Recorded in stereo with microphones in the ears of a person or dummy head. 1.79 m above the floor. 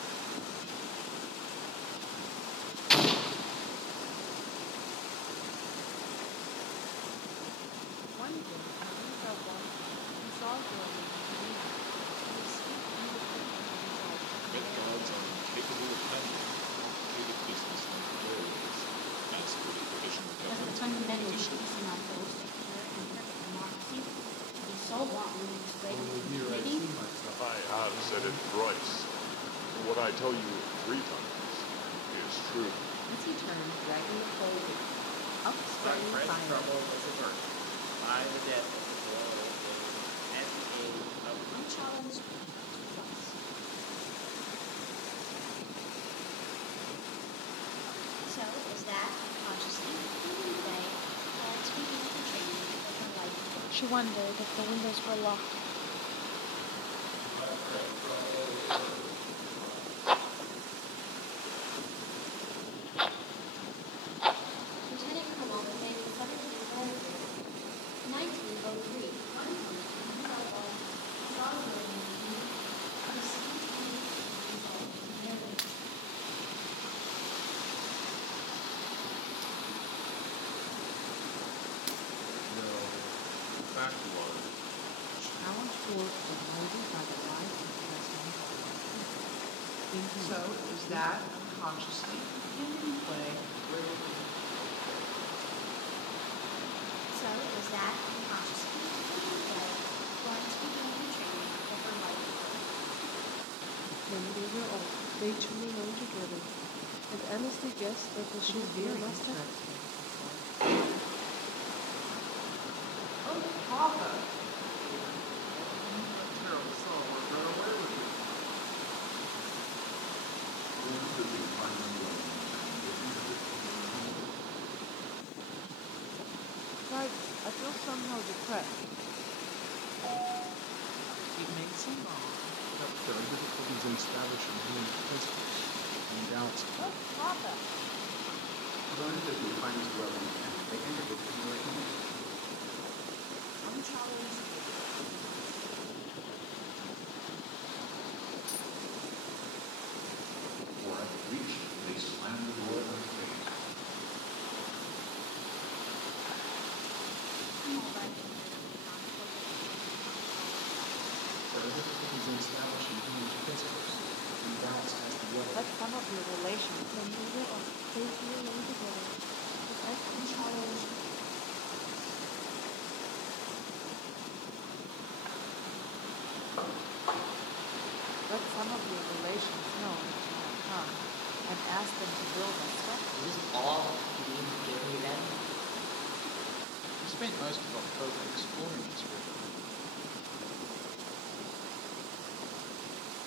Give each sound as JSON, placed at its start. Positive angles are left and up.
{"t": 2.9, "sound": "an explosion", "side_deg": 5, "distance_m": 0.8}
{"t": 8.2, "sound": "a woman speaking", "side_deg": 30, "distance_m": 1.0}
{"t": 14.5, "sound": "a man speaking", "side_deg": -50, "distance_m": 1.6}
{"t": 20.5, "sound": "a woman speaking", "side_deg": 10, "distance_m": 3.0}
{"t": 25.9, "sound": "a man speaking", "side_deg": -15, "distance_m": 1.1}
{"t": 27.4, "sound": "a man speaking", "side_deg": 25, "distance_m": 0.5}
{"t": 33.1, "sound": "a woman speaking", "side_deg": 70, "distance_m": 1.0}
{"t": 35.8, "sound": "a man speaking", "side_deg": -55, "distance_m": 1.0}
{"t": 41.5, "sound": "a woman speaking", "side_deg": 55, "distance_m": 2.5}
{"t": 48.3, "sound": "a woman speaking", "side_deg": 35, "distance_m": 3.0}
{"t": 53.7, "sound": "a woman speaking", "side_deg": 45, "distance_m": 0.5}
{"t": 57.3, "sound": "a man speaking", "side_deg": 60, "distance_m": 10.0}
{"t": 58.7, "sound": "a zipper", "side_deg": 0, "distance_m": 1.0}
{"t": 64.9, "sound": "a woman speaking", "side_deg": 20, "distance_m": 5.5}
{"t": 69.3, "sound": "a woman speaking", "side_deg": 85, "distance_m": 9.0}
{"t": 75.6, "sound": "a pop", "side_deg": -5, "distance_m": 3.0}
{"t": 82.5, "sound": "a man speaking", "side_deg": 55, "distance_m": 2.5}
{"t": 85.4, "sound": "a woman speaking", "side_deg": 55, "distance_m": 1.2}
{"t": 90.2, "sound": "a woman speaking", "side_deg": 5, "distance_m": 2.5}
{"t": 93.5, "sound": "a man speaking", "side_deg": 55, "distance_m": 4.5}
{"t": 97.1, "sound": "a woman speaking", "side_deg": 50, "distance_m": 3.0}
{"t": 104.1, "sound": "a woman speaking", "side_deg": 10, "distance_m": 0.9}
{"t": 108.5, "sound": "a woman speaking", "side_deg": -15, "distance_m": 1.1}
{"t": 110.6, "sound": "hammering", "side_deg": -35, "distance_m": 4.0}
{"t": 113.2, "sound": "a woman speaking", "side_deg": -5, "distance_m": 3.5}
{"t": 116.1, "sound": "a man speaking", "side_deg": -85, "distance_m": 1.7}
{"t": 120.8, "sound": "a man speaking", "side_deg": 45, "distance_m": 5.0}
{"t": 126.9, "sound": "a woman speaking", "side_deg": 5, "distance_m": 0.5}
{"t": 130.0, "sound": "a piano", "side_deg": -25, "distance_m": 0.6}
{"t": 131.4, "sound": "a woman speaking", "side_deg": 60, "distance_m": 1.0}
{"t": 133.1, "sound": "a man speaking", "side_deg": -65, "distance_m": 0.5}
{"t": 136.8, "sound": "a woman speaking", "side_deg": 20, "distance_m": 0.9}
{"t": 138.9, "sound": "a man speaking", "side_deg": 5, "distance_m": 3.5}
{"t": 143.7, "sound": "a woman speaking", "side_deg": -50, "distance_m": 1.3}
{"t": 148.5, "sound": "a dropped coin", "side_deg": 55, "distance_m": 2.5}
{"t": 150.8, "sound": "a man speaking", "side_deg": -25, "distance_m": 4.0}
{"t": 157.6, "sound": "a woman speaking", "side_deg": 20, "distance_m": 3.5}
{"t": 161.5, "sound": "a man speaking", "side_deg": -70, "distance_m": 2.0}
{"t": 165.5, "sound": "a woman speaking", "side_deg": 10, "distance_m": 1.1}
{"t": 166.9, "sound": "a woman speaking", "side_deg": 30, "distance_m": 0.7}
{"t": 170.1, "sound": "a woman speaking", "side_deg": 75, "distance_m": 7.0}
{"t": 176.6, "sound": "dishes clattering", "side_deg": 35, "distance_m": 5.0}
{"t": 178.3, "sound": "a woman speaking", "side_deg": -20, "distance_m": 0.9}
{"t": 183.1, "sound": "a man speaking", "side_deg": -5, "distance_m": 5.0}
{"t": 187.0, "sound": "a man speaking", "side_deg": 0, "distance_m": 1.6}